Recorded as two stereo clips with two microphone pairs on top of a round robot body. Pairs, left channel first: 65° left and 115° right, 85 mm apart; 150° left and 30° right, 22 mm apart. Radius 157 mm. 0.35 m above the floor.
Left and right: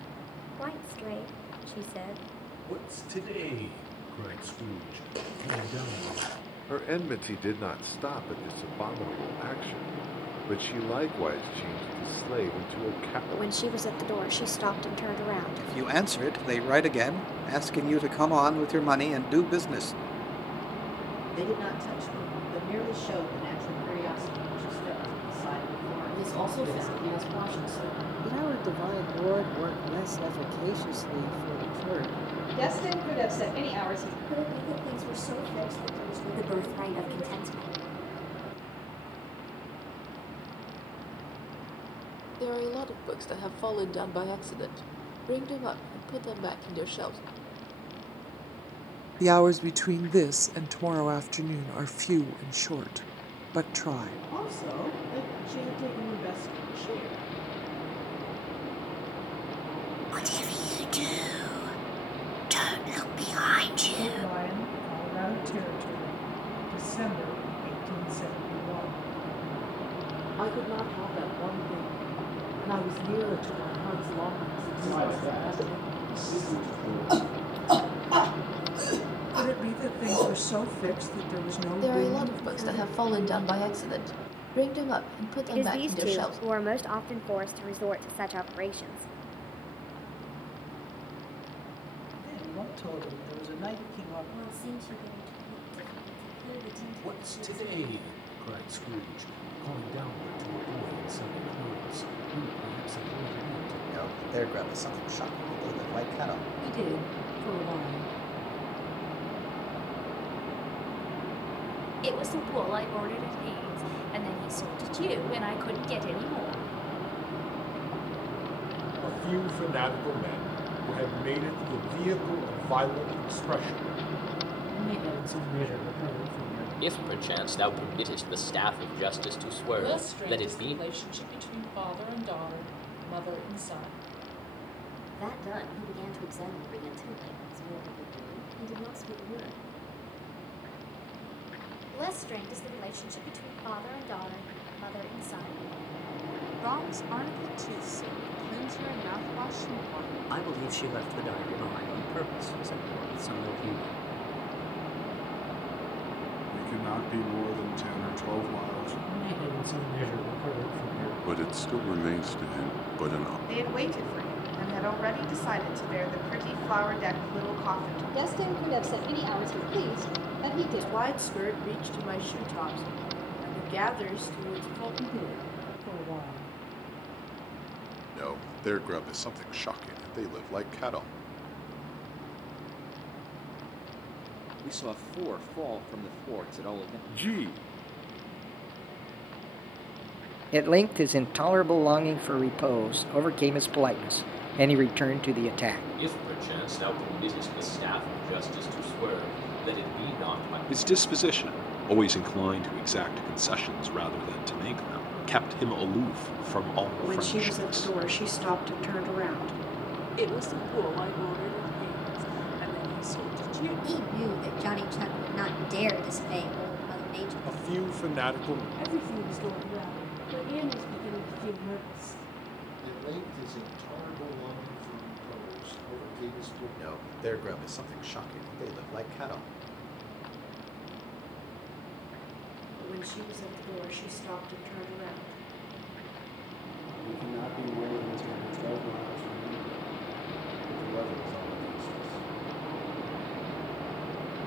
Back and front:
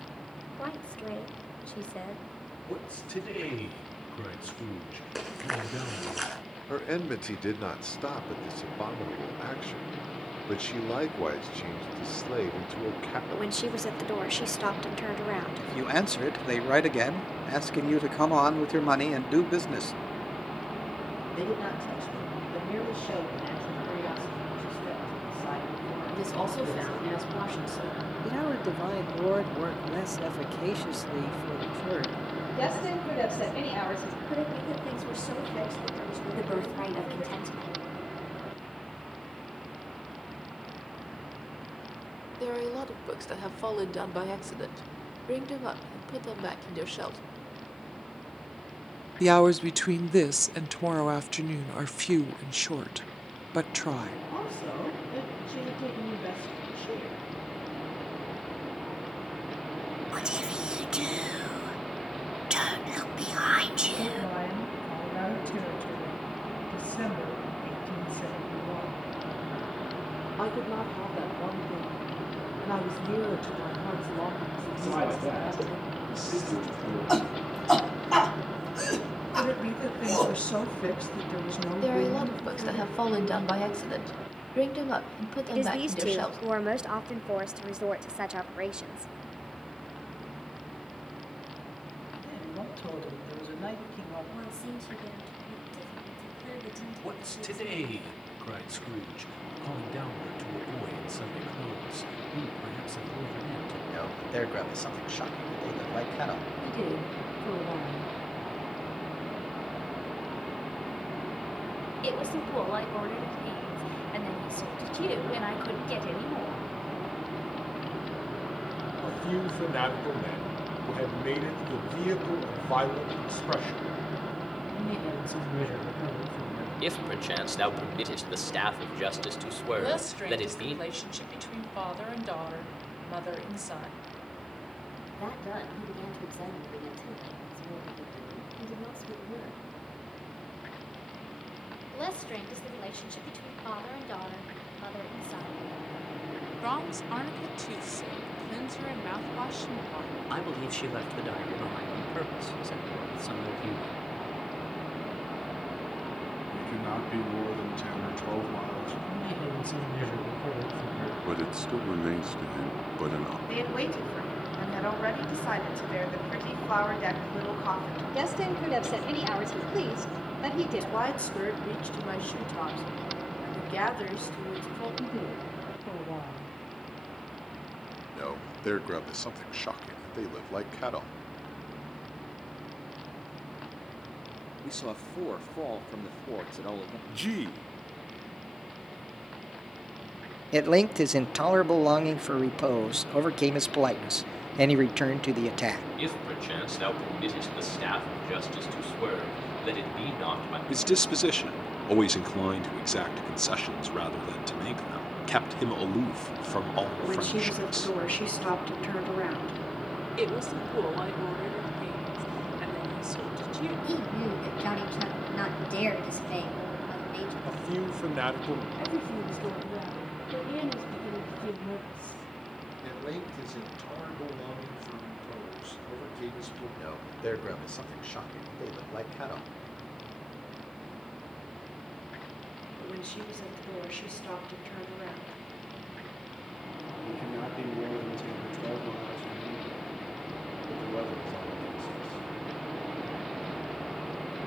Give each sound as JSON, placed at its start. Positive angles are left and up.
{"t": 0.6, "sound": "a woman speaking", "azimuth_deg": 135, "distance_m": 2.5}
{"t": 2.7, "sound": "a man speaking", "azimuth_deg": 175, "distance_m": 7.5}
{"t": 5.2, "sound": "chewing", "azimuth_deg": -120, "distance_m": 7.5}
{"t": 6.7, "sound": "a man speaking", "azimuth_deg": 130, "distance_m": 1.3}
{"t": 13.3, "sound": "a woman speaking", "azimuth_deg": 85, "distance_m": 2.0}
{"t": 15.6, "sound": "a man speaking", "azimuth_deg": 145, "distance_m": 0.9}
{"t": 21.3, "sound": "a man speaking", "azimuth_deg": 160, "distance_m": 4.5}
{"t": 26.1, "sound": "a woman speaking", "azimuth_deg": -150, "distance_m": 7.0}
{"t": 28.2, "sound": "a man speaking", "azimuth_deg": -120, "distance_m": 1.2}
{"t": 32.6, "sound": "a woman speaking", "azimuth_deg": 145, "distance_m": 4.5}
{"t": 34.3, "sound": "a woman speaking", "azimuth_deg": -165, "distance_m": 6.5}
{"t": 36.3, "sound": "a woman speaking", "azimuth_deg": 180, "distance_m": 5.0}
{"t": 42.4, "sound": "a woman speaking", "azimuth_deg": 65, "distance_m": 1.6}
{"t": 49.2, "sound": "a woman speaking", "azimuth_deg": -110, "distance_m": 0.8}
{"t": 54.3, "sound": "a woman speaking", "azimuth_deg": 130, "distance_m": 5.5}
{"t": 60.1, "sound": "whispering", "azimuth_deg": -25, "distance_m": 1.1}
{"t": 64.0, "sound": "a woman speaking", "azimuth_deg": 145, "distance_m": 8.0}
{"t": 70.4, "sound": "a woman speaking", "azimuth_deg": 170, "distance_m": 2.5}
{"t": 74.8, "sound": "a man speaking", "azimuth_deg": -145, "distance_m": 8.5}
{"t": 77.1, "sound": "a shout", "azimuth_deg": -145, "distance_m": 5.0}
{"t": 79.3, "sound": "a woman speaking", "azimuth_deg": 130, "distance_m": 4.0}
{"t": 81.8, "sound": "a woman speaking", "azimuth_deg": 110, "distance_m": 3.0}
{"t": 85.5, "sound": "a woman speaking", "azimuth_deg": -40, "distance_m": 1.1}
{"t": 92.2, "sound": "a man speaking", "azimuth_deg": 130, "distance_m": 7.5}
{"t": 94.3, "sound": "a woman speaking", "azimuth_deg": -150, "distance_m": 6.5}
{"t": 97.0, "sound": "a man speaking", "azimuth_deg": -155, "distance_m": 2.5}
{"t": 103.9, "sound": "a man speaking", "azimuth_deg": -170, "distance_m": 2.5}
{"t": 106.6, "sound": "a woman speaking", "azimuth_deg": 150, "distance_m": 6.0}
{"t": 112.0, "sound": "a woman speaking", "azimuth_deg": 155, "distance_m": 3.0}
{"t": 119.0, "sound": "a man speaking", "azimuth_deg": 170, "distance_m": 3.5}
{"t": 124.7, "sound": "a man speaking", "azimuth_deg": 140, "distance_m": 5.0}
{"t": 126.8, "sound": "a man speaking", "azimuth_deg": 50, "distance_m": 2.0}
{"t": 129.8, "sound": "a woman speaking", "azimuth_deg": -115, "distance_m": 3.5}
{"t": 135.1, "sound": "a woman speaking", "azimuth_deg": 160, "distance_m": 4.5}
{"t": 141.9, "sound": "a woman speaking", "azimuth_deg": 125, "distance_m": 3.0}
{"t": 146.6, "sound": "a woman speaking", "azimuth_deg": -140, "distance_m": 1.2}
{"t": 150.3, "sound": "a man speaking", "azimuth_deg": 105, "distance_m": 2.0}
{"t": 156.5, "sound": "a man speaking", "azimuth_deg": 120, "distance_m": 4.0}
{"t": 159.1, "sound": "a man speaking", "azimuth_deg": 140, "distance_m": 4.0}
{"t": 161.2, "sound": "a man speaking", "azimuth_deg": -10, "distance_m": 1.0}
{"t": 163.5, "sound": "a woman speaking", "azimuth_deg": 165, "distance_m": 3.5}
{"t": 168.1, "sound": "a woman speaking", "azimuth_deg": -95, "distance_m": 2.0}
{"t": 170.7, "sound": "a woman speaking", "azimuth_deg": 140, "distance_m": 3.5}
{"t": 175.0, "sound": "a woman speaking", "azimuth_deg": -175, "distance_m": 2.5}
{"t": 178.2, "sound": "a man speaking", "azimuth_deg": 150, "distance_m": 1.0}
{"t": 184.6, "sound": "a man speaking", "azimuth_deg": 160, "distance_m": 0.9}
{"t": 187.1, "sound": "a man speaking", "azimuth_deg": 55, "distance_m": 0.8}
{"t": 190.5, "sound": "a man speaking", "azimuth_deg": -50, "distance_m": 0.8}
{"t": 196.0, "sound": "a man speaking", "azimuth_deg": -160, "distance_m": 5.5}
{"t": 200.7, "sound": "a man speaking", "azimuth_deg": 125, "distance_m": 1.3}
{"t": 207.0, "sound": "a woman speaking", "azimuth_deg": 150, "distance_m": 6.0}
{"t": 210.2, "sound": "a woman speaking", "azimuth_deg": 25, "distance_m": 2.5}
{"t": 213.8, "sound": "a woman speaking", "azimuth_deg": 155, "distance_m": 5.0}
{"t": 217.5, "sound": "a man speaking", "azimuth_deg": -15, "distance_m": 1.1}
{"t": 218.8, "sound": "a woman speaking", "azimuth_deg": 145, "distance_m": 4.5}
{"t": 222.8, "sound": "a man speaking", "azimuth_deg": -150, "distance_m": 8.0}
{"t": 226.8, "sound": "a man speaking", "azimuth_deg": 155, "distance_m": 2.0}
{"t": 232.8, "sound": "a woman speaking", "azimuth_deg": 180, "distance_m": 8.0}
{"t": 237.0, "sound": "a man speaking", "azimuth_deg": -165, "distance_m": 9.0}